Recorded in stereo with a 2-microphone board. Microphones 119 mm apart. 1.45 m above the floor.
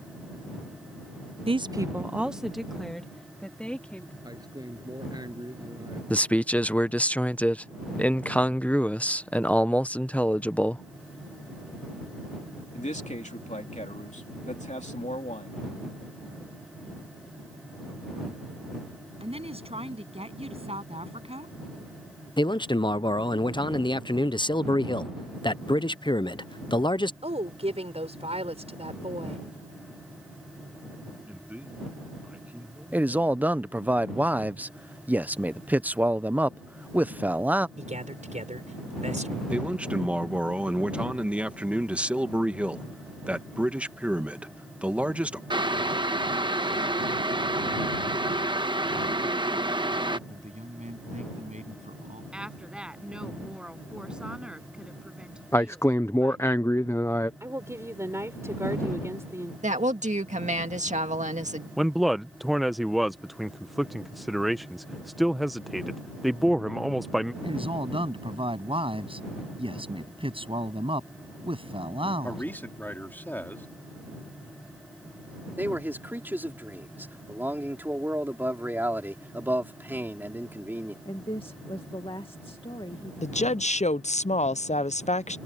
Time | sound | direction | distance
1.5 | a woman speaking | 55° right (ahead or behind) | ?
4.2 | a man speaking | 35° right (ahead or behind) | ?
6.1 | a man speaking | 15° left (ahead or behind) | ?
12.7 | a man speaking | 80° left | ?
19.2 | a woman speaking | 55° right (ahead or behind) | ?
22.4 | a man speaking | 40° left (ahead or behind) | ?
27.2 | a woman speaking | 60° right (ahead or behind) | ?
31.3 | a man speaking | 15° right (ahead or behind) | ?
32.9 | a man speaking | 15° right (ahead or behind) | ?
37.8 | a man speaking | 85° right | ?
39.5 | a man speaking | 10° right (ahead or behind) | ?
45.5 | boiling | 40° right (ahead or behind) | ?
50.3 | a man speaking | 80° right | ?
52.3 | a woman speaking | 10° right (ahead or behind) | ?
55.5 | a man speaking | 20° left (ahead or behind) | ?
57.4 | a woman speaking | 25° right (ahead or behind) | ?
59.6 | a woman speaking | 85° right | ?
61.8 | a man speaking | centre (ahead or behind) | ?
67.4 | a man speaking | 50° right (ahead or behind) | ?
72.2 | a man speaking | 15° left (ahead or behind) | ?
75.6 | a man speaking | 20° right (ahead or behind) | ?
81.0 | a woman speaking | 50° left (ahead or behind) | ?
83.2 | a woman speaking | 75° left (ahead or behind) | ?